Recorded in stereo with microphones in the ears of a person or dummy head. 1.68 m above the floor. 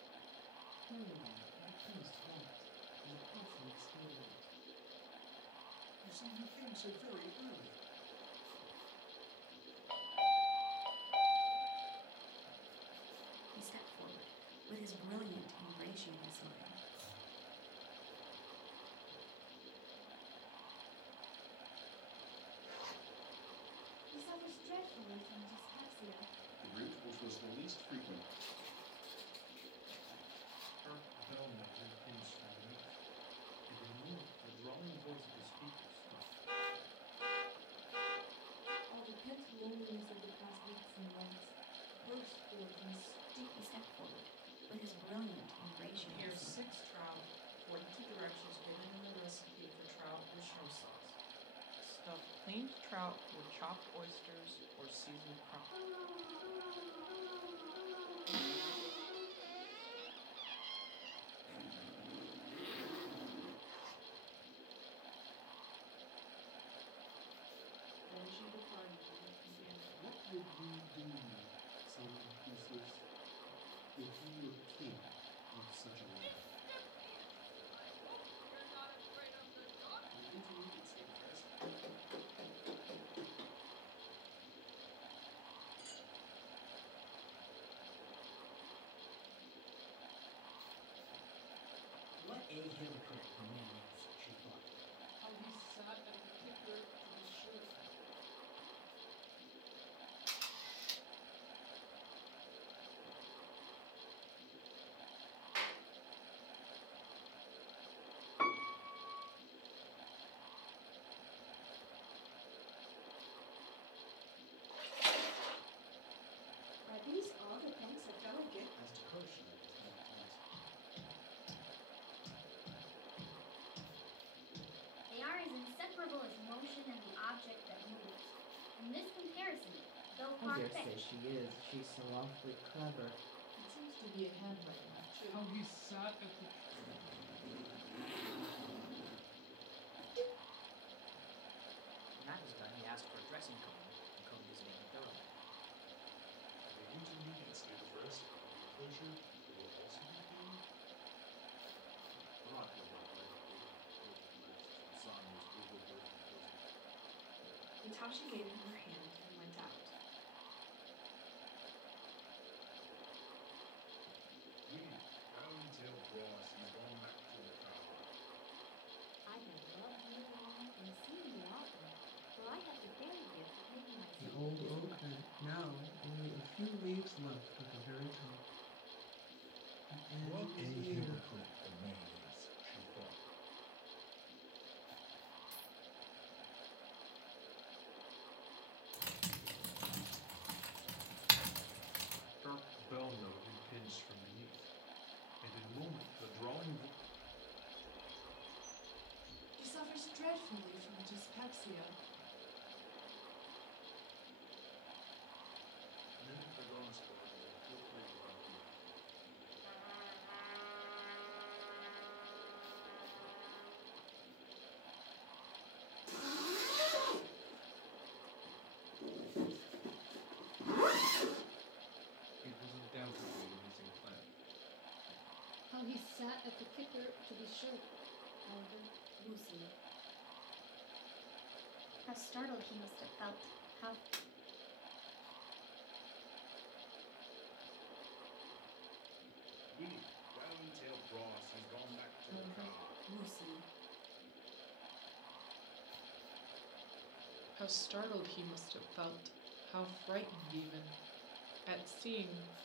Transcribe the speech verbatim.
Carrying a pleased heart and a confident spirit. You see, you came so very early. He stepped forward with his brilliant, ingratiating smile. He suffers dreadfully from dyspepsia. The route which was the least frequent. Her bell matter in Spanish. It removed the drawling voice of the speakers. All the pent loneliness of the past weeks and months burst forth in steep. He stepped forward with his brilliant ingratiating. Here's six trout, forty-two directions given in the recipe for trout with shrimp sauce. Stuff cleaned trout with chopped oysters or seasoned crawfish. What would you do, son Theseus, if you were king of such a land? What a hypocrite the man is, she thought. How he sat at the kicker to be sure. Are these all the things that fellow get? As to Kosher, they are as inseparable as motion and the object that moves. In this comparison, though far-fetched... I dare say she is. She's so awfully clever. It seems to be a handwriting, too. How he sat at the... When that was done, he asked for a dressing comb and combed his mane thoroughly. The intermediate state of rest, pleasure, will also be pain. Rock the rock, the sun was overburdened. Natasha gave him her hand and went out. We don't tell Ross he's going back to the tower. I have loved you long and seen you often. Well, I have the very gift of making myself... The old oak had now only a few leaves left at the very top. And what a hypocrite the man is, she thought. Dark bell note impinged from beneath, and in a moment the drawing... He suffers dreadfully from dyspepsia. It was undoubtedly a missing plant. How he sat at the kicker, to be sure. However, Lucy. How startled he must have felt. How... We, Round-tailed Ross, has gone back to the car. Lucy. How startled he must have felt. How frightened even. At seeing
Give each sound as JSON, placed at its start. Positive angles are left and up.
{"t": 0.9, "sound": "a woman speaking", "side_deg": -70, "distance_m": 2.5}
{"t": 6.0, "sound": "a man speaking", "side_deg": -75, "distance_m": 1.3}
{"t": 9.9, "sound": "a chime", "side_deg": 10, "distance_m": 1.3}
{"t": 13.6, "sound": "a woman speaking", "side_deg": -60, "distance_m": 1.2}
{"t": 16.9, "sound": "chopping", "side_deg": -25, "distance_m": 0.9}
{"t": 22.6, "sound": "a zipper", "side_deg": -75, "distance_m": 2.5}
{"t": 24.1, "sound": "a woman speaking", "side_deg": -85, "distance_m": 2.0}
{"t": 26.6, "sound": "a man speaking", "side_deg": -75, "distance_m": 2.5}
{"t": 28.3, "sound": "tearing paper", "side_deg": 30, "distance_m": 1.6}
{"t": 30.8, "sound": "a man speaking", "side_deg": -40, "distance_m": 1.9}
{"t": 36.5, "sound": "an alarm", "side_deg": -80, "distance_m": 3.0}
{"t": 38.9, "sound": "a woman speaking", "side_deg": -55, "distance_m": 3.0}
{"t": 43.5, "sound": "a woman speaking", "side_deg": -5, "distance_m": 1.0}
{"t": 45.9, "sound": "a woman speaking", "side_deg": -65, "distance_m": 2.5}
{"t": 51.8, "sound": "a woman speaking", "side_deg": -15, "distance_m": 0.5}
{"t": 55.7, "sound": "an alarm", "side_deg": -50, "distance_m": 3.5}
{"t": 58.3, "sound": "a cupboard door", "side_deg": -45, "distance_m": 0.6}
{"t": 61.5, "sound": "a zipper", "side_deg": 10, "distance_m": 1.1}
{"t": 63.6, "sound": "a zipper", "side_deg": -65, "distance_m": 3.0}
{"t": 68.0, "sound": "a woman speaking", "side_deg": -40, "distance_m": 3.5}
{"t": 70.0, "sound": "a man speaking", "side_deg": -70, "distance_m": 1.8}
{"t": 76.2, "sound": "a woman speaking", "side_deg": -60, "distance_m": 1.0}
{"t": 80.1, "sound": "a man speaking", "side_deg": -55, "distance_m": 3.0}
{"t": 81.6, "sound": "running footsteps", "side_deg": -5, "distance_m": 1.7}
{"t": 85.8, "sound": "a clink", "side_deg": -55, "distance_m": 2.5}
{"t": 92.2, "sound": "a man speaking", "side_deg": -5, "distance_m": 1.8}
{"t": 95.2, "sound": "a woman speaking", "side_deg": -65, "distance_m": 1.1}
{"t": 100.3, "sound": "a camera shutter", "side_deg": -65, "distance_m": 1.4}
{"t": 105.5, "sound": "a clap", "side_deg": -75, "distance_m": 1.6}
{"t": 108.4, "sound": "a piano", "side_deg": 10, "distance_m": 0.8}
{"t": 114.7, "sound": "a splash", "side_deg": -75, "distance_m": 2.5}
{"t": 116.8, "sound": "a woman speaking", "side_deg": -80, "distance_m": 3.5}
{"t": 118.8, "sound": "a man speaking", "side_deg": -75, "distance_m": 2.0}
{"t": 120.5, "sound": "tapping", "side_deg": -10, "distance_m": 2.0}
{"t": 125.1, "sound": "a woman speaking", "side_deg": 10, "distance_m": 2.0}
{"t": 130.4, "sound": "a woman speaking", "side_deg": -40, "distance_m": 0.5}
{"t": 133.6, "sound": "a woman speaking", "side_deg": -65, "distance_m": 3.0}
{"t": 135.3, "sound": "a woman speaking", "side_deg": 45, "distance_m": 1.0}
{"t": 136.7, "sound": "a zipper", "side_deg": 0, "distance_m": 0.9}
{"t": 140.2, "sound": "a cowbell", "side_deg": -70, "distance_m": 1.8}
{"t": 142.2, "sound": "a man speaking", "side_deg": -50, "distance_m": 0.8}
{"t": 146.7, "sound": "a man speaking", "side_deg": -80, "distance_m": 3.5}
{"t": 152.4, "sound": "a man speaking", "side_deg": -50, "distance_m": 2.5}
{"t": 157.8, "sound": "a woman speaking", "side_deg": 0, "distance_m": 1.7}
{"t": 164.7, "sound": "a man speaking", "side_deg": -60, "distance_m": 4.0}
{"t": 169.3, "sound": "a woman speaking", "side_deg": 40, "distance_m": 0.6}
{"t": 174.2, "sound": "a woman speaking", "side_deg": 45, "distance_m": 0.8}
{"t": 180.2, "sound": "a man speaking", "side_deg": -20, "distance_m": 0.9}
{"t": 185.5, "sound": "a dropped coin", "side_deg": -45, "distance_m": 2.0}
{"t": 188.9, "sound": "typing on a keyboard", "side_deg": -20, "distance_m": 0.9}
{"t": 192.4, "sound": "a man speaking", "side_deg": 25, "distance_m": 0.8}
{"t": 197.0, "sound": "a bird", "side_deg": -70, "distance_m": 3.0}
{"t": 199.6, "sound": "a woman speaking", "side_deg": -80, "distance_m": 1.9}
{"t": 206.2, "sound": "a man speaking", "side_deg": -75, "distance_m": 2.0}
{"t": 209.6, "sound": "a trumpet", "side_deg": -60, "distance_m": 2.5}
{"t": 216.1, "sound": "a zipper", "side_deg": -60, "distance_m": 2.5}
{"t": 222.4, "sound": "a man speaking", "side_deg": -55, "distance_m": 1.4}
{"t": 225.7, "sound": "a woman speaking", "side_deg": -45, "distance_m": 0.7}
{"t": 228.5, "sound": "a woman speaking", "side_deg": -30, "distance_m": 1.0}
{"t": 232.1, "sound": "a woman speaking", "side_deg": 10, "distance_m": 0.7}
{"t": 234.1, "sound": "breaking glass", "side_deg": -40, "distance_m": 1.6}
{"t": 239.7, "sound": "a man speaking", "side_deg": -40, "distance_m": 1.2}
{"t": 242.3, "sound": "a woman speaking", "side_deg": -55, "distance_m": 1.9}
{"t": 247.6, "sound": "a woman speaking", "side_deg": -60, "distance_m": 0.9}